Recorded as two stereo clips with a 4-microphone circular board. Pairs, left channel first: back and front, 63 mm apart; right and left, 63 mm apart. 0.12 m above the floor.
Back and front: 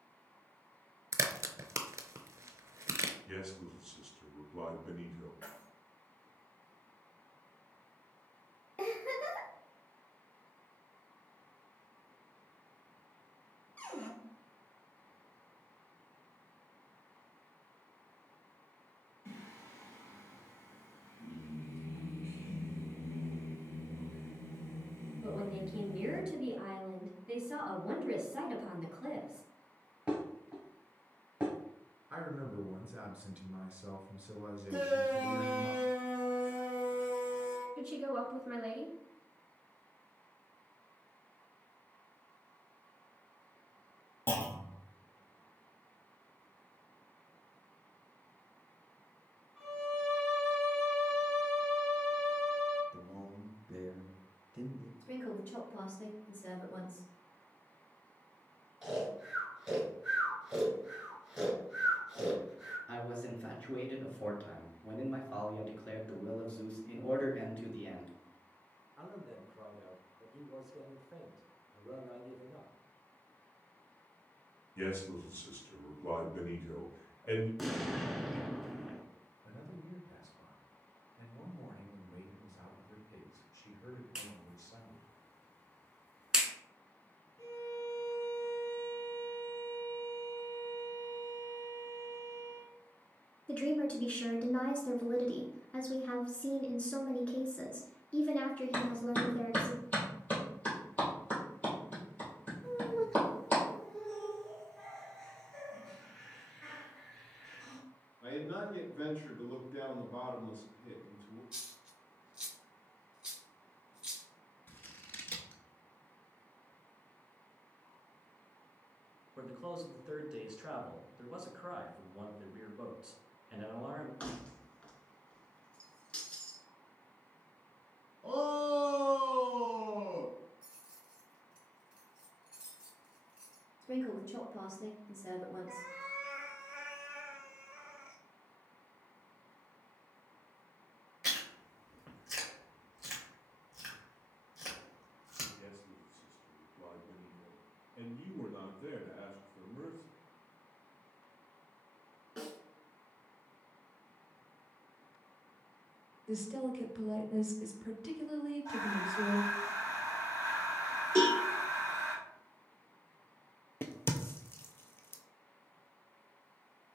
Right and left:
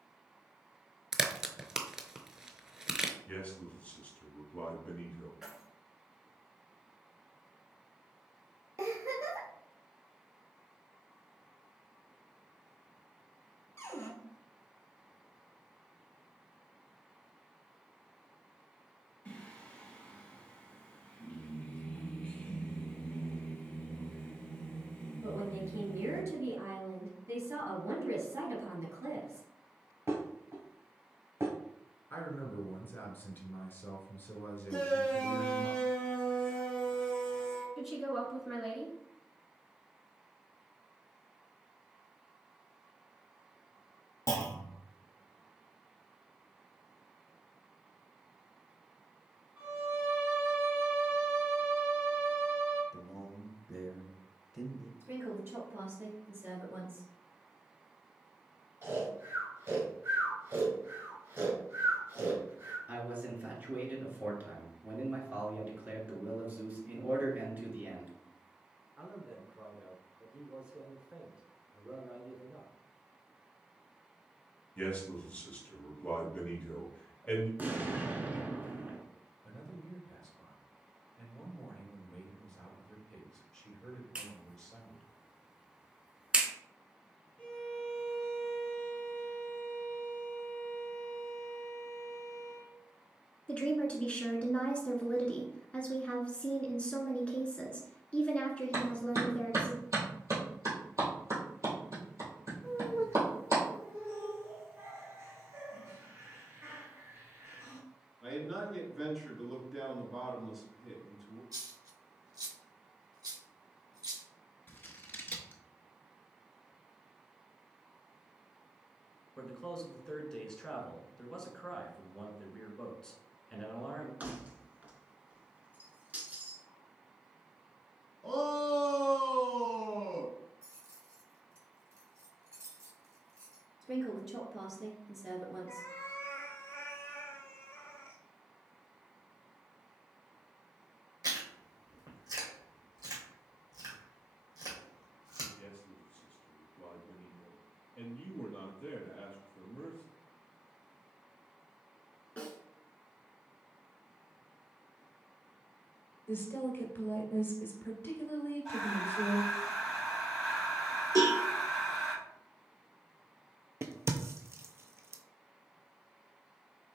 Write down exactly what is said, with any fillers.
Yes, little sister, replied Benito. But when they came nearer to the island, they saw a wondrous sight upon the cliffs. I remember once absenting myself from civilization. Did she go up with my lady? The long, bare, thin. Sprinkle the chopped parsley and serve at once. I was infatuated aforetime, when in my folly I declared the will of Zeus in order and to the end. Alan then cried out that he was getting faint, and well nigh giving up. Yes, little sister, replied Benito, and... Another year passed by, and one morning when the maiden was out with her pigs, she heard a tone which sounded. The dreamer, to be sure, denies their validity, as we have seen in so many cases, even after he has learned their existence. I had not yet ventured to look down the bottomless pit into it. Toward the close of the third day's travel, there was a cry from one of the rear boats, and an alarm. Oh! Sprinkle with chopped parsley and serve at once. Yes, little sister, replied Benito, and you were not there to ask for mercy. This delicate politeness is particularly to be observed.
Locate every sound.
1.1 s a crack: 15° left, 0.6 m
3.3 s a man speaking: 65° right, 1.3 m
5.4 s keys jangling: 165° left, 1.2 m
8.8 s a giggle: 120° left, 1.3 m
13.8 s a cupboard door: 120° right, 1.0 m
19.2 s singing: 150° right, 2 m
25.2 s a woman speaking: 70° left, 1.9 m
30.1 s dishes clattering: 70° left, 1.5 m
32.1 s a man speaking: 55° right, 1.4 m
34.7 s a shout: 35° right, 1.3 m
37.8 s a woman speaking: 5° left, 1.7 m
44.3 s a clunk: 130° right, 1.2 m
49.6 s a violin: 100° left, 2 m
52.9 s a man speaking: 15° left, 1.0 m
55.0 s a woman speaking: 130° left, 2.5 m
58.8 s snoring: 80° left, 1.9 m
62.9 s a man speaking: 130° left, 1.6 m
69.0 s a man speaking: 65° left, 1.2 m
74.8 s a man speaking: 150° right, 2.0 m
77.6 s an explosion: 90° left, 0.7 m
79.4 s a man speaking: 170° right, 2.5 m
84.2 s a clap: 55° left, 0.9 m
87.4 s a violin: 150° right, 2 m
93.5 s a woman speaking: 135° right, 1.2 m
98.7 s a clap: 120° left, 2.5 m
102.6 s laughter: 100° left, 1.9 m
108.2 s a man speaking: 170° left, 1.6 m
111.5 s a dropped coin: 80° left, 2.5 m
114.7 s scissors: 135° right, 0.8 m
119.4 s a man speaking: 35° right, 1.1 m
124.2 s keys jangling: 125° left, 0.9 m
128.2 s a shout: 10° right, 1.1 m
130.6 s keys jangling: 70° left, 1.7 m
133.8 s a woman speaking: 170° left, 2 m
135.7 s a cat meowing: 65° right, 0.8 m
141.2 s chewing: 90° left, 2 m
145.6 s a man speaking: 150° right, 2.5 m
152.4 s a snare drum: 105° right, 1.2 m
156.3 s a woman speaking: 80° right, 1.3 m
158.7 s breathing: straight behind, 2.5 m
161.2 s a cowbell: 105° left, 1.6 m
163.8 s a crack: 130° left, 0.6 m